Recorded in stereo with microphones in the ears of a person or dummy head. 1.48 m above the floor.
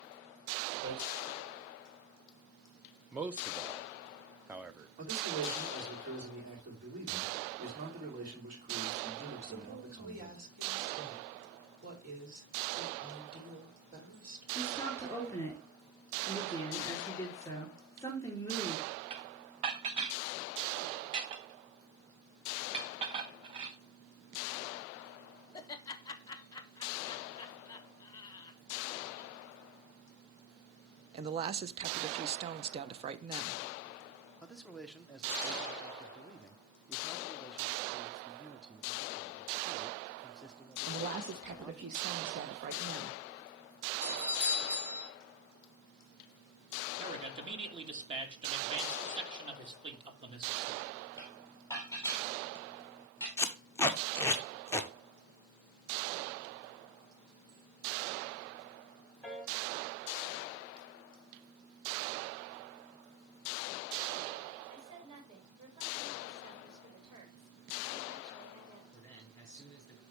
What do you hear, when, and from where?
0.8 s hammering: 70° right (ahead or behind), 2.5 m
3.1 s a man speaking: 10° right (ahead or behind), 0.6 m
5.0 s a man speaking: 40° right (ahead or behind), 3.5 m
9.4 s a woman speaking: 55° right (ahead or behind), 4 m
14.6 s a woman speaking: 20° left (ahead or behind), 3.5 m
19.1 s dishes clattering: 35° right (ahead or behind), 0.9 m
25.5 s laughter: 20° left (ahead or behind), 0.8 m
31.1 s a woman speaking: 40° right (ahead or behind), 0.7 m
34.4 s a man speaking: 5° left (ahead or behind), 0.8 m
40.8 s a woman speaking: 60° right (ahead or behind), 1.0 m
44.0 s a doorbell: 5° right (ahead or behind), 0.7 m
47.0 s a man speaking: 30° right (ahead or behind), 1.9 m
51.2 s dishes clattering: 20° left (ahead or behind), 4 m
53.4 s tape being pulled: 20° left (ahead or behind), 0.7 m
59.2 s a piano: 10° left (ahead or behind), 2 m
64.7 s a woman speaking: 20° right (ahead or behind), 5 m
68.9 s a man speaking: 10° left (ahead or behind), 5.5 m